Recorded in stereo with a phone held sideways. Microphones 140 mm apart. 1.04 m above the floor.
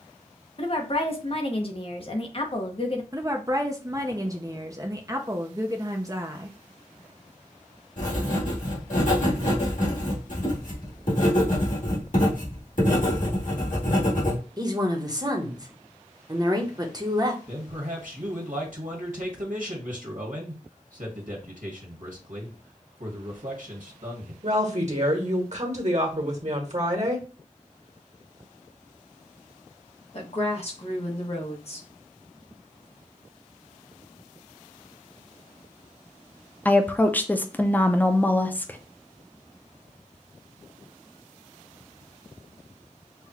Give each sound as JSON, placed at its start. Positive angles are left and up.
{"t": 0.6, "sound": "a woman speaking", "side_deg": 40, "distance_m": 0.9}
{"t": 3.1, "sound": "a woman speaking", "side_deg": -25, "distance_m": 0.6}
{"t": 8.0, "sound": "writing", "side_deg": 70, "distance_m": 2.5}
{"t": 14.6, "sound": "a woman speaking", "side_deg": -30, "distance_m": 1.0}
{"t": 17.5, "sound": "a man speaking", "side_deg": -65, "distance_m": 1.8}
{"t": 24.4, "sound": "a woman speaking", "side_deg": -55, "distance_m": 1.5}
{"t": 30.1, "sound": "a woman speaking", "side_deg": 50, "distance_m": 1.3}
{"t": 36.6, "sound": "a woman speaking", "side_deg": 10, "distance_m": 0.6}